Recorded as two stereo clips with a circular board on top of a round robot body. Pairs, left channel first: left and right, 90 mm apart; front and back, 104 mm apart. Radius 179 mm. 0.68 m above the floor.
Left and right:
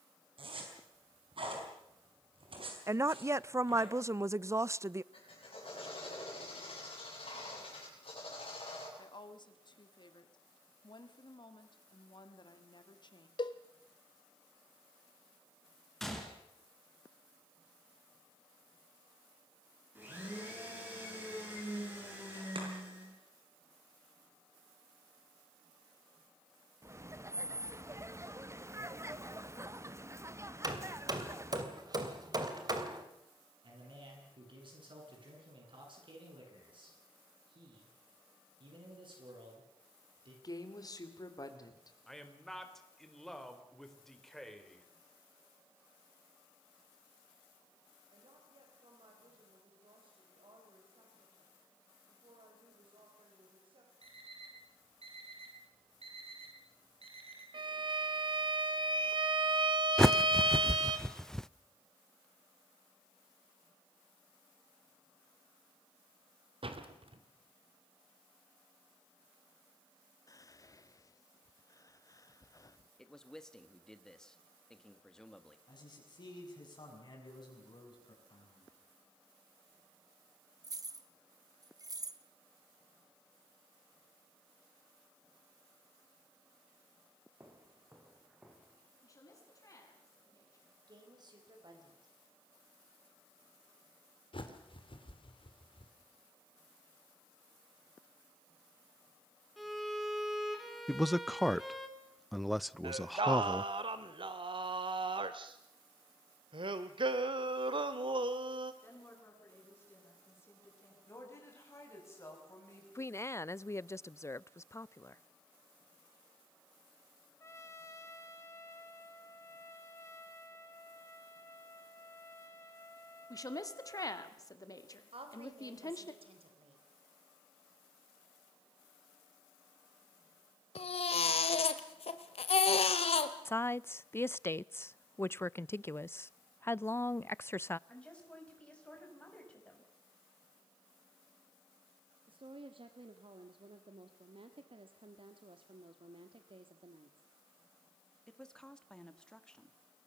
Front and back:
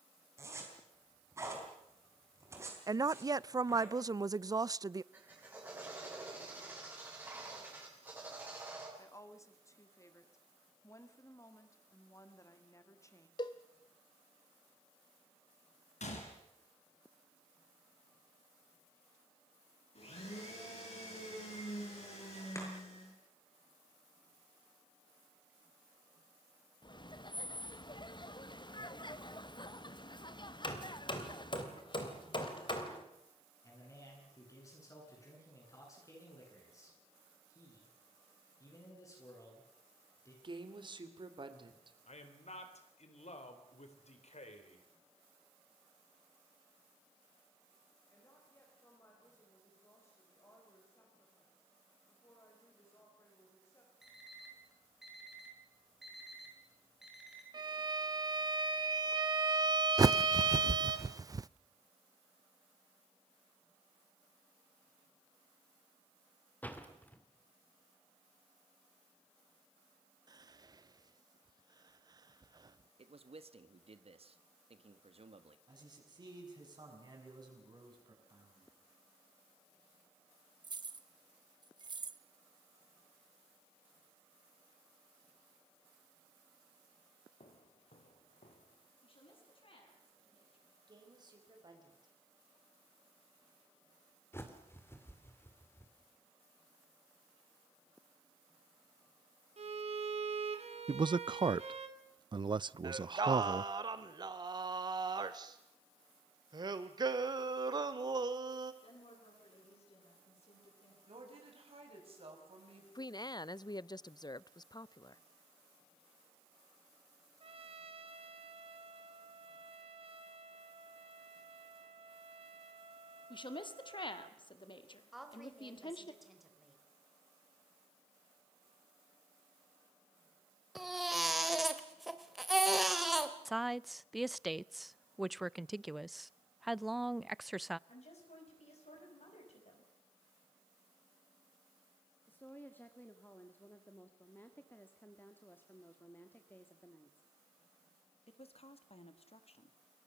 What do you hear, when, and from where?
0.4 s a zipper: 115° right, 5 m
2.9 s a woman speaking: 135° right, 0.6 m
5.1 s a drill: 110° left, 7 m
9.0 s a woman speaking: 60° left, 2.5 m
13.4 s a cowbell: 50° left, 1.1 m
16.0 s a gunshot: 5° left, 4 m
19.9 s a blender: 20° right, 9.5 m
22.6 s chopping: 65° right, 6 m
26.8 s laughter: 35° right, 1.4 m
30.6 s hammering: 45° right, 3 m
33.6 s a man speaking: 60° right, 9.5 m
40.4 s a woman speaking: 135° left, 3 m
42.1 s a man speaking: 5° left, 3.5 m
48.1 s a woman speaking: 65° right, 5.5 m
54.0 s an alarm clock: 90° right, 5.5 m
57.5 s a violin: 130° right, 1.4 m
60.0 s a bird: 170° left, 0.5 m
66.6 s a door slam: 75° right, 2.5 m
70.3 s whispering: 135° left, 0.6 m
73.0 s a man speaking: 170° left, 1.9 m
75.7 s a man speaking: 130° left, 7.5 m
80.6 s keys jangling: 135° right, 1.2 m
87.4 s footsteps: 25° right, 4 m; by 88.8 s 5° right, 5.5 m
89.0 s a woman speaking: 35° left, 8 m
90.9 s a woman speaking: 130° right, 5.5 m
94.3 s a bird: 70° left, 3.5 m
99.6 s a violin: straight behind, 2.5 m
100.9 s a man speaking: straight behind, 0.5 m
102.8 s singing: 125° right, 0.9 m
108.8 s a woman speaking: 25° left, 9.5 m
111.1 s a woman speaking: 150° left, 6.5 m
113.0 s a woman speaking: 35° left, 0.6 m
117.4 s a trumpet: 150° left, 1.6 m
123.3 s a woman speaking: 40° left, 2 m
125.1 s a woman speaking: 90° right, 3.5 m
130.8 s a baby crying: 90° left, 1.2 m
133.4 s a woman speaking: 90° left, 0.6 m
137.9 s a woman speaking: 10° left, 6 m
142.3 s a woman speaking: 70° right, 1.6 m
148.3 s a woman speaking: 10° left, 2 m